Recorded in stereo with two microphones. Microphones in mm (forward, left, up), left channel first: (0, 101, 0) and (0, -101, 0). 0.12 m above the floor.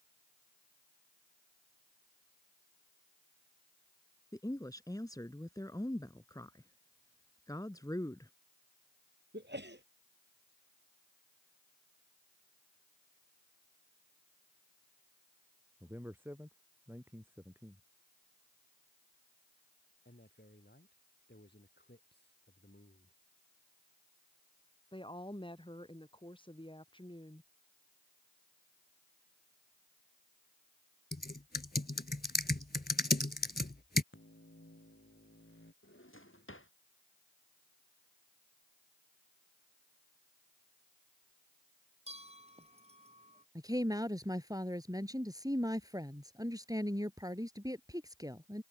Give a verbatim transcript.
The English answered with their own battle cry, "God's rude." November seventh, nineteen seventeen. And that very night, there was an eclipse of the moon. They all met her in the course of the afternoon. I came out, as my father has mentioned, to see my friends, understanding your parties to be at Peekskill, and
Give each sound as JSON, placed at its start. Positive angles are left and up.
{"t": 4.3, "sound": "a woman speaking", "side_deg": 20}
{"t": 9.3, "sound": "a sneeze", "side_deg": -60}
{"t": 15.8, "sound": "a man speaking", "side_deg": -10}
{"t": 20.1, "sound": "a man speaking", "side_deg": 55}
{"t": 24.9, "sound": "a woman speaking", "side_deg": 25}
{"t": 31.1, "sound": "typing on a keyboard", "side_deg": 55}
{"t": 34.1, "sound": "a microwave", "side_deg": 70}
{"t": 35.8, "sound": "a drawer", "side_deg": 85}
{"t": 42.1, "sound": "a bell", "side_deg": -30}
{"t": 43.5, "sound": "a woman speaking", "side_deg": -20}